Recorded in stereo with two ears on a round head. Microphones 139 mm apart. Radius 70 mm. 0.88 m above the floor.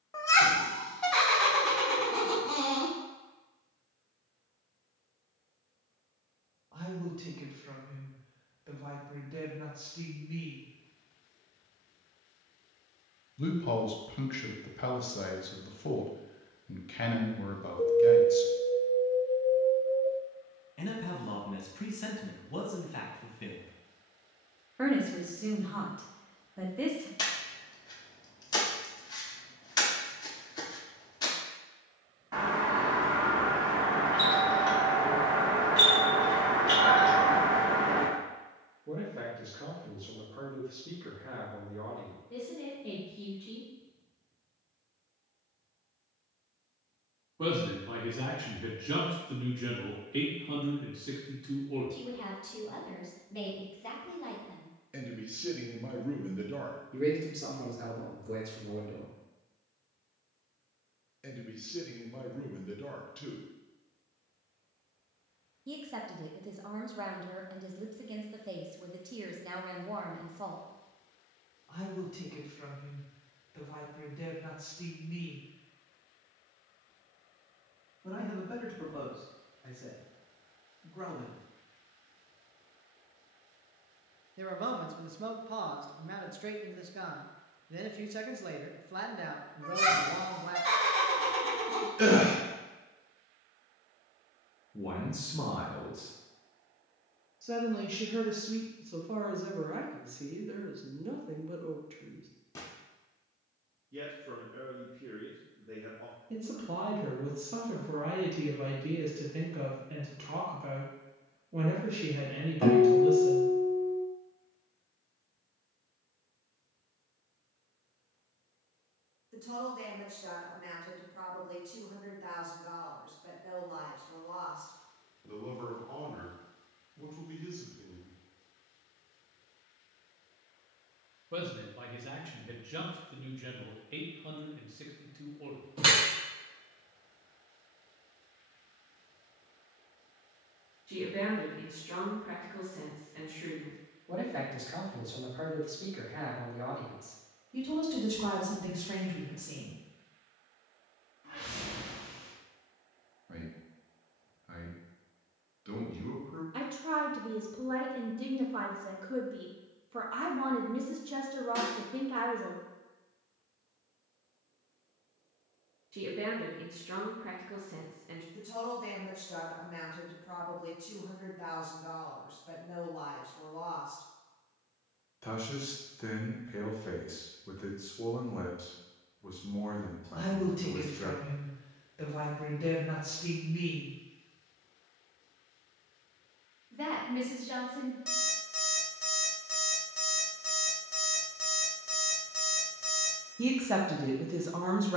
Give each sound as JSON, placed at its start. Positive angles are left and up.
{"t": 0.1, "sound": "laughter", "side_deg": 20, "distance_m": 0.6}
{"t": 6.7, "sound": "a woman speaking", "side_deg": -30, "distance_m": 1.3}
{"t": 13.4, "sound": "a man speaking", "side_deg": 65, "distance_m": 0.6}
{"t": 17.8, "sound": "an alarm", "side_deg": 35, "distance_m": 0.7}
{"t": 20.8, "sound": "a man speaking", "side_deg": 45, "distance_m": 0.7}
{"t": 24.8, "sound": "a woman speaking", "side_deg": -10, "distance_m": 0.8}
{"t": 27.2, "sound": "breathing", "side_deg": 25, "distance_m": 0.5}
{"t": 32.3, "sound": "a doorbell", "side_deg": -25, "distance_m": 1.1}
{"t": 38.9, "sound": "a man speaking", "side_deg": -25, "distance_m": 1.1}
{"t": 42.3, "sound": "a woman speaking", "side_deg": 15, "distance_m": 1.0}
{"t": 47.4, "sound": "a man speaking", "side_deg": -30, "distance_m": 1.4}
{"t": 51.9, "sound": "a woman speaking", "side_deg": 25, "distance_m": 1.5}
{"t": 54.9, "sound": "a man speaking", "side_deg": -10, "distance_m": 0.6}
{"t": 56.9, "sound": "a man speaking", "side_deg": -65, "distance_m": 1.2}
{"t": 61.2, "sound": "a man speaking", "side_deg": 5, "distance_m": 0.7}
{"t": 65.7, "sound": "a woman speaking", "side_deg": -25, "distance_m": 0.5}
{"t": 71.7, "sound": "a woman speaking", "side_deg": 25, "distance_m": 1.6}
{"t": 78.0, "sound": "a man speaking", "side_deg": -10, "distance_m": 1.8}
{"t": 84.4, "sound": "a man speaking", "side_deg": -60, "distance_m": 0.5}
{"t": 89.6, "sound": "laughter", "side_deg": -35, "distance_m": 1.1}
{"t": 92.0, "sound": "a gasp", "side_deg": -70, "distance_m": 1.1}
{"t": 94.7, "sound": "a man speaking", "side_deg": 20, "distance_m": 0.8}
{"t": 97.4, "sound": "a woman speaking", "side_deg": -55, "distance_m": 0.7}
{"t": 98.8, "sound": "a woman speaking", "side_deg": -40, "distance_m": 0.7}
{"t": 102.5, "sound": "a gunshot", "side_deg": 20, "distance_m": 0.7}
{"t": 103.9, "sound": "a man speaking", "side_deg": -55, "distance_m": 1.1}
{"t": 106.3, "sound": "a woman speaking", "side_deg": -45, "distance_m": 0.9}
{"t": 112.6, "sound": "a guitar", "side_deg": 0, "distance_m": 1.7}
{"t": 119.3, "sound": "a woman speaking", "side_deg": -70, "distance_m": 1.6}
{"t": 125.2, "sound": "a man speaking", "side_deg": -15, "distance_m": 1.2}
{"t": 131.3, "sound": "a man speaking", "side_deg": -50, "distance_m": 0.9}
{"t": 135.8, "sound": "dripping", "side_deg": -35, "distance_m": 0.8}
{"t": 140.9, "sound": "a woman speaking", "side_deg": -65, "distance_m": 1.5}
{"t": 144.1, "sound": "a man speaking", "side_deg": -25, "distance_m": 1.8}
{"t": 147.5, "sound": "a woman speaking", "side_deg": -50, "distance_m": 1.3}
{"t": 151.2, "sound": "a whoosh", "side_deg": -75, "distance_m": 1.8}
{"t": 153.3, "sound": "a man speaking", "side_deg": -75, "distance_m": 1.0}
{"t": 156.5, "sound": "a woman speaking", "side_deg": -30, "distance_m": 0.7}
{"t": 161.6, "sound": "a snare drum", "side_deg": -80, "distance_m": 1.8}
{"t": 165.9, "sound": "a woman speaking", "side_deg": -60, "distance_m": 0.6}
{"t": 168.3, "sound": "a woman speaking", "side_deg": 20, "distance_m": 1.7}
{"t": 175.2, "sound": "a man speaking", "side_deg": 15, "distance_m": 0.7}
{"t": 180.1, "sound": "a woman speaking", "side_deg": 20, "distance_m": 1.1}
{"t": 186.7, "sound": "a woman speaking", "side_deg": -15, "distance_m": 1.7}
{"t": 188.1, "sound": "an alarm clock", "side_deg": -5, "distance_m": 1.3}
{"t": 193.4, "sound": "a woman speaking", "side_deg": -15, "distance_m": 0.6}